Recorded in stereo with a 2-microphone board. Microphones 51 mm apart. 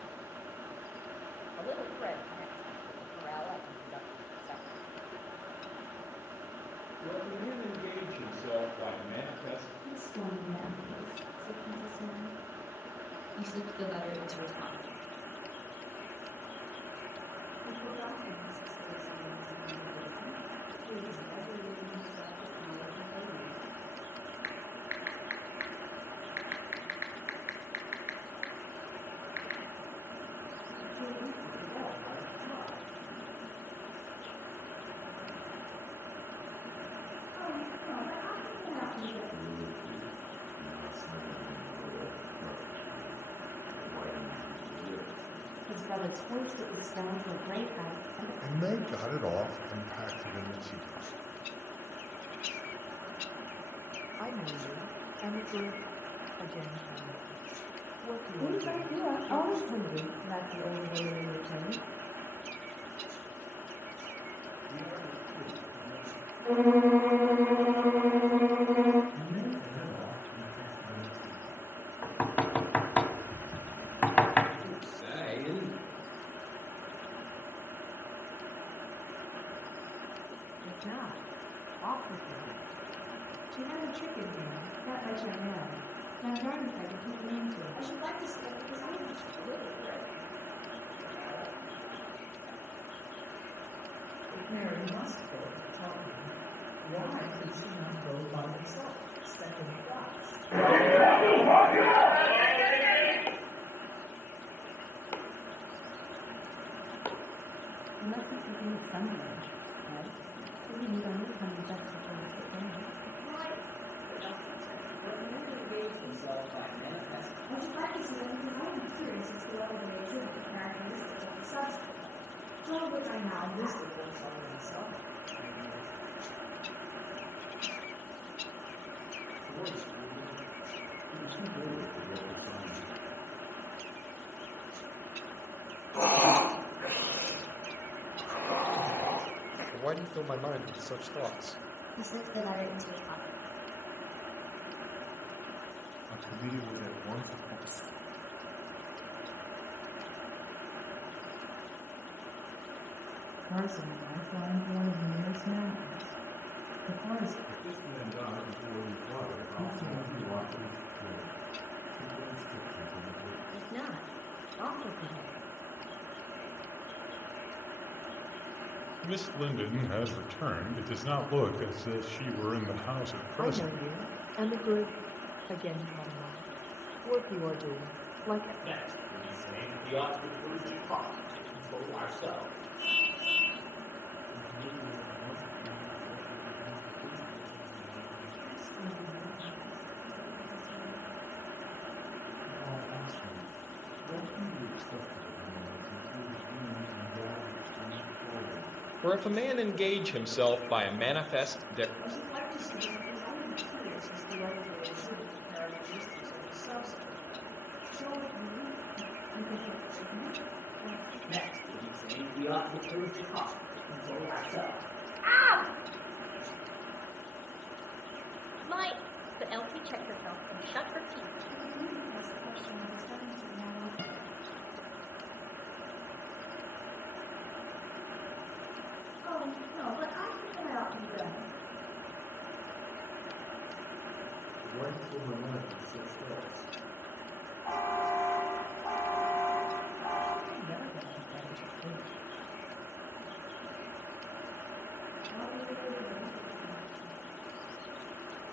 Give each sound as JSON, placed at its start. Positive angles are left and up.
{"t": 1.6, "sound": "a woman speaking", "side_deg": 45, "distance_m": 1.4}
{"t": 7.0, "sound": "a man speaking", "side_deg": 75, "distance_m": 5.5}
{"t": 9.8, "sound": "a woman speaking", "side_deg": 40, "distance_m": 8.0}
{"t": 13.4, "sound": "a woman speaking", "side_deg": 0, "distance_m": 3.5}
{"t": 17.6, "sound": "a woman speaking", "side_deg": 75, "distance_m": 6.0}
{"t": 24.4, "sound": "typing on a keyboard", "side_deg": -55, "distance_m": 2.0}
{"t": 30.8, "sound": "a man speaking", "side_deg": 65, "distance_m": 6.5}
{"t": 37.4, "sound": "a woman speaking", "side_deg": 20, "distance_m": 3.5}
{"t": 39.3, "sound": "a man speaking", "side_deg": -60, "distance_m": 2.5}
{"t": 45.7, "sound": "a woman speaking", "side_deg": -35, "distance_m": 1.8}
{"t": 48.4, "sound": "a man speaking", "side_deg": 5, "distance_m": 1.4}
{"t": 54.2, "sound": "a woman speaking", "side_deg": 10, "distance_m": 1.2}
{"t": 58.4, "sound": "a woman speaking", "side_deg": 25, "distance_m": 1.4}
{"t": 64.7, "sound": "a man speaking", "side_deg": -10, "distance_m": 6.0}
{"t": 66.5, "sound": "a violin", "side_deg": -40, "distance_m": 2.5}
{"t": 69.1, "sound": "a man speaking", "side_deg": 60, "distance_m": 5.5}
{"t": 72.0, "sound": "knocking", "side_deg": 25, "distance_m": 1.4}
{"t": 74.6, "sound": "a man speaking", "side_deg": 10, "distance_m": 5.5}
{"t": 80.6, "sound": "a woman speaking", "side_deg": 45, "distance_m": 2.5}
{"t": 83.5, "sound": "a woman speaking", "side_deg": 5, "distance_m": 3.0}
{"t": 87.7, "sound": "a woman speaking", "side_deg": -10, "distance_m": 7.5}
{"t": 89.4, "sound": "a woman speaking", "side_deg": -35, "distance_m": 4.5}
{"t": 94.3, "sound": "a woman speaking", "side_deg": 75, "distance_m": 6.5}
{"t": 100.5, "sound": "a shout", "side_deg": 70, "distance_m": 5.0}
{"t": 103.3, "sound": "chopping", "side_deg": 50, "distance_m": 1.4}
{"t": 108.0, "sound": "a woman speaking", "side_deg": -30, "distance_m": 1.5}
{"t": 113.2, "sound": "a woman speaking", "side_deg": -10, "distance_m": 5.0}
{"t": 115.0, "sound": "a man speaking", "side_deg": 75, "distance_m": 6.0}
{"t": 117.5, "sound": "a woman speaking", "side_deg": 50, "distance_m": 4.0}
{"t": 123.4, "sound": "a woman speaking", "side_deg": 75, "distance_m": 7.0}
{"t": 129.5, "sound": "a man speaking", "side_deg": 25, "distance_m": 3.5}
{"t": 131.1, "sound": "a man speaking", "side_deg": 30, "distance_m": 4.5}
{"t": 135.9, "sound": "breathing", "side_deg": 50, "distance_m": 9.0}
{"t": 139.7, "sound": "a man speaking", "side_deg": 0, "distance_m": 1.0}
{"t": 142.0, "sound": "a woman speaking", "side_deg": 65, "distance_m": 2.5}
{"t": 146.1, "sound": "a man speaking", "side_deg": 50, "distance_m": 1.6}
{"t": 147.7, "sound": "a dropped coin", "side_deg": 15, "distance_m": 6.5}
{"t": 153.4, "sound": "a woman speaking", "side_deg": -55, "distance_m": 2.0}
{"t": 157.5, "sound": "a man speaking", "side_deg": 65, "distance_m": 3.0}
{"t": 159.6, "sound": "a man speaking", "side_deg": -50, "distance_m": 3.0}
{"t": 163.5, "sound": "a woman speaking", "side_deg": 0, "distance_m": 1.5}
{"t": 169.0, "sound": "a man speaking", "side_deg": 15, "distance_m": 1.3}
{"t": 173.4, "sound": "a woman speaking", "side_deg": 20, "distance_m": 0.9}
{"t": 178.6, "sound": "a man speaking", "side_deg": 10, "distance_m": 9.0}
{"t": 182.8, "sound": "a car horn", "side_deg": 75, "distance_m": 6.0}
{"t": 184.3, "sound": "a man speaking", "side_deg": 75, "distance_m": 7.5}
{"t": 188.4, "sound": "a woman speaking", "side_deg": 10, "distance_m": 6.0}
{"t": 192.5, "sound": "a man speaking", "side_deg": -35, "distance_m": 7.5}
{"t": 199.0, "sound": "a man speaking", "side_deg": 0, "distance_m": 0.9}
{"t": 202.0, "sound": "a woman speaking", "side_deg": 5, "distance_m": 5.0}
{"t": 208.3, "sound": "a woman speaking", "side_deg": 45, "distance_m": 6.5}
{"t": 211.3, "sound": "a man speaking", "side_deg": 30, "distance_m": 5.0}
{"t": 215.2, "sound": "a shout", "side_deg": -40, "distance_m": 1.3}
{"t": 218.7, "sound": "a woman speaking", "side_deg": -20, "distance_m": 1.0}
{"t": 221.5, "sound": "a woman speaking", "side_deg": -25, "distance_m": 7.5}
{"t": 224.0, "sound": "a guitar", "side_deg": 35, "distance_m": 2.5}
{"t": 229.2, "sound": "a woman speaking", "side_deg": 25, "distance_m": 5.5}
{"t": 234.6, "sound": "a man speaking", "side_deg": 60, "distance_m": 4.0}
{"t": 237.7, "sound": "a buzzer", "side_deg": 80, "distance_m": 8.0}
{"t": 240.5, "sound": "a woman speaking", "side_deg": 0, "distance_m": 2.0}
{"t": 245.3, "sound": "a woman speaking", "side_deg": 25, "distance_m": 4.0}